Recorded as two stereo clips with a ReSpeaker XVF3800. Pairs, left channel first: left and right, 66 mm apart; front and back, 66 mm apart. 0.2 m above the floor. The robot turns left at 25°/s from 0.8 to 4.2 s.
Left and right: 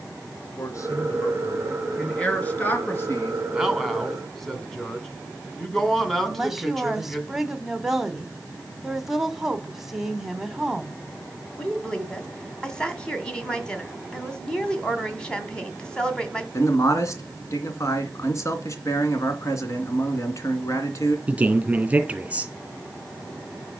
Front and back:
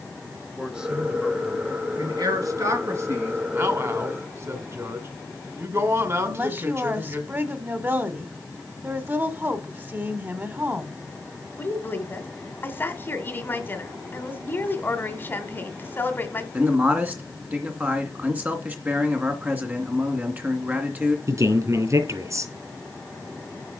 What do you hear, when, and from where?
0.6 s a man speaking: 100° left, 2 m; by 1.8 s 75° left, 2 m
2.0 s a man speaking: 165° left, 3 m; by 3.4 s 130° left, 3 m
3.5 s a man speaking: 170° right, 2.0 m; by 7.2 s 175° left, 2.0 m
6.2 s a woman speaking: 170° right, 1.1 m
11.6 s a woman speaking: 25° left, 1.8 m
16.5 s a man speaking: 120° left, 2.5 m
21.3 s a man speaking: 160° right, 2.5 m